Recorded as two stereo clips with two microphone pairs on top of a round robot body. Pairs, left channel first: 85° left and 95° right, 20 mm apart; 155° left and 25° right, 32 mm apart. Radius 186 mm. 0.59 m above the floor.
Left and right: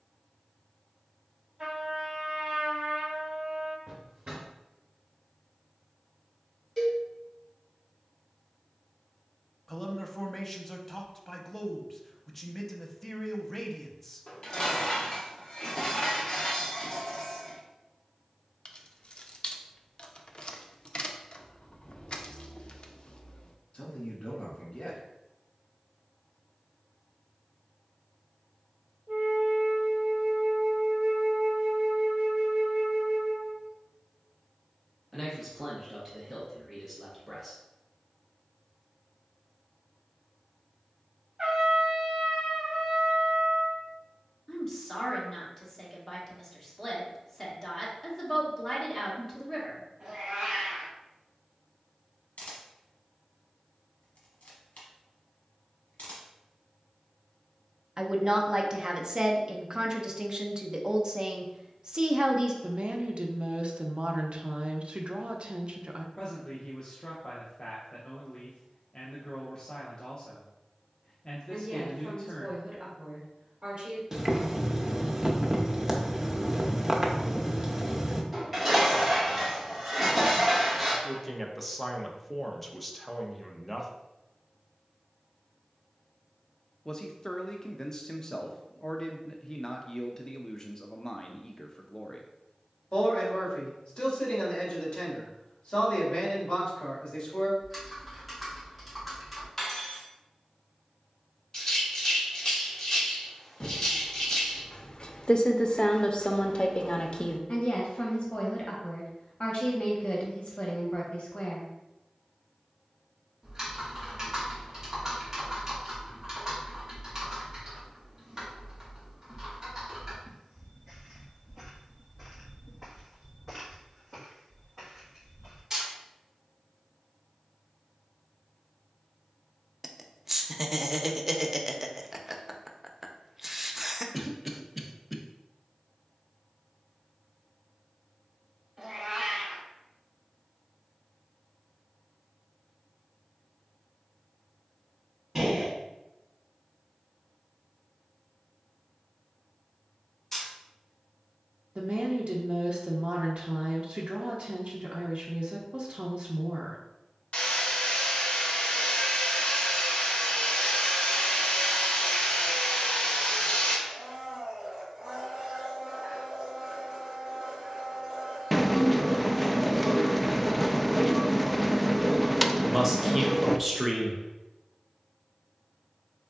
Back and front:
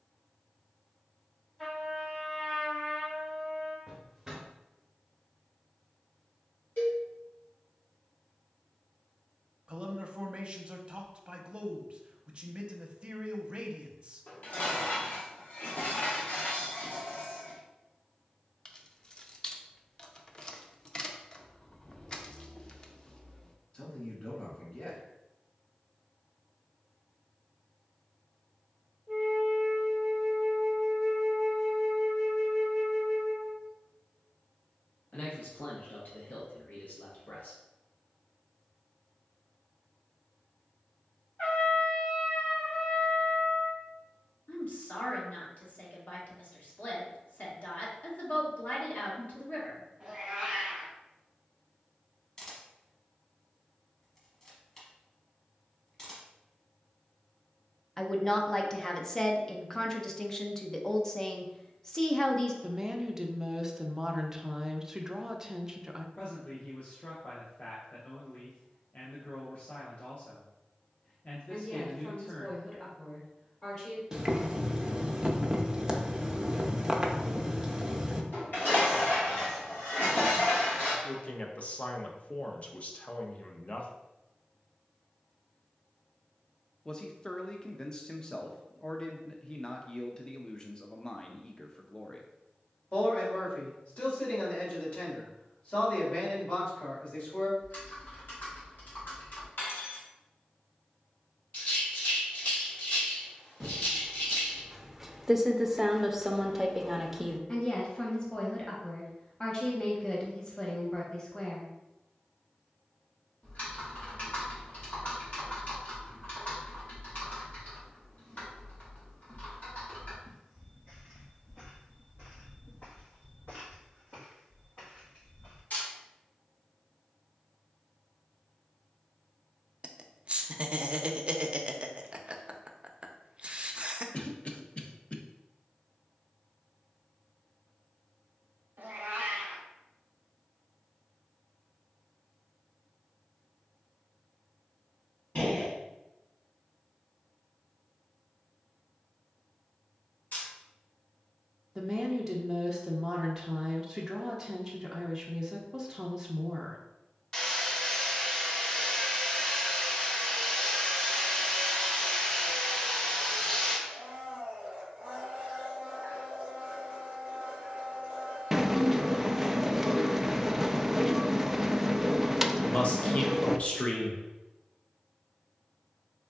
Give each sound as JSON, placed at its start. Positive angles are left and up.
{"t": 1.6, "sound": "a trumpet", "azimuth_deg": -130, "distance_m": 1.6}
{"t": 3.9, "sound": "a drawer", "azimuth_deg": -100, "distance_m": 0.8}
{"t": 6.8, "sound": "a cowbell", "azimuth_deg": 165, "distance_m": 1.3}
{"t": 9.7, "sound": "a man speaking", "azimuth_deg": 20, "distance_m": 0.8}
{"t": 14.3, "sound": "dishes clattering", "azimuth_deg": 125, "distance_m": 1.0}
{"t": 18.6, "sound": "keys jangling", "azimuth_deg": 90, "distance_m": 0.6}
{"t": 23.7, "sound": "a man speaking", "azimuth_deg": 100, "distance_m": 1.7}
{"t": 29.1, "sound": "a flute", "azimuth_deg": -105, "distance_m": 0.9}
{"t": 35.1, "sound": "a man speaking", "azimuth_deg": 170, "distance_m": 0.9}
{"t": 41.4, "sound": "a trumpet", "azimuth_deg": -155, "distance_m": 0.9}
{"t": 44.5, "sound": "a woman speaking", "azimuth_deg": 150, "distance_m": 1.5}
{"t": 50.0, "sound": "a cat meowing", "azimuth_deg": -95, "distance_m": 0.9}
{"t": 52.4, "sound": "a camera shutter", "azimuth_deg": 85, "distance_m": 1.1}
{"t": 58.0, "sound": "a woman speaking", "azimuth_deg": -130, "distance_m": 0.8}
{"t": 62.6, "sound": "a woman speaking", "azimuth_deg": -80, "distance_m": 0.7}
{"t": 66.2, "sound": "a man speaking", "azimuth_deg": 115, "distance_m": 0.8}
{"t": 71.5, "sound": "a woman speaking", "azimuth_deg": -140, "distance_m": 1.9}
{"t": 74.1, "sound": "boiling", "azimuth_deg": -25, "distance_m": 0.9}
{"t": 78.3, "sound": "dishes clattering", "azimuth_deg": 175, "distance_m": 1.6}
{"t": 81.0, "sound": "a man speaking", "azimuth_deg": 150, "distance_m": 0.8}
{"t": 86.8, "sound": "a man speaking", "azimuth_deg": 95, "distance_m": 0.6}
{"t": 92.9, "sound": "a man speaking", "azimuth_deg": 120, "distance_m": 1.6}
{"t": 97.6, "sound": "typing on a keyboard", "azimuth_deg": 170, "distance_m": 1.7}
{"t": 99.6, "sound": "cutlery clinking", "azimuth_deg": 150, "distance_m": 0.9}
{"t": 101.5, "sound": "a rattle", "azimuth_deg": 135, "distance_m": 1.9}
{"t": 103.6, "sound": "typing on a keyboard", "azimuth_deg": 50, "distance_m": 0.6}
{"t": 107.5, "sound": "a woman speaking", "azimuth_deg": 90, "distance_m": 1.1}
{"t": 113.4, "sound": "typing on a keyboard", "azimuth_deg": -165, "distance_m": 1.5}
{"t": 120.3, "sound": "footsteps", "azimuth_deg": -120, "distance_m": 0.7}
{"t": 125.7, "sound": "a camera shutter", "azimuth_deg": -165, "distance_m": 1.2}
{"t": 129.8, "sound": "laughter", "azimuth_deg": -10, "distance_m": 0.7}
{"t": 134.1, "sound": "a cough", "azimuth_deg": 160, "distance_m": 0.8}
{"t": 138.8, "sound": "a cat meowing", "azimuth_deg": -20, "distance_m": 0.8}
{"t": 145.3, "sound": "a gunshot", "azimuth_deg": -165, "distance_m": 1.8}
{"t": 150.3, "sound": "a camera shutter", "azimuth_deg": 150, "distance_m": 1.2}
{"t": 151.8, "sound": "a woman speaking", "azimuth_deg": -90, "distance_m": 0.7}
{"t": 157.3, "sound": "hammering", "azimuth_deg": 90, "distance_m": 0.8}
{"t": 163.9, "sound": "a blender", "azimuth_deg": -60, "distance_m": 0.7}
{"t": 168.5, "sound": "dishes clattering", "azimuth_deg": 25, "distance_m": 0.5}
{"t": 172.6, "sound": "a man speaking", "azimuth_deg": 165, "distance_m": 0.7}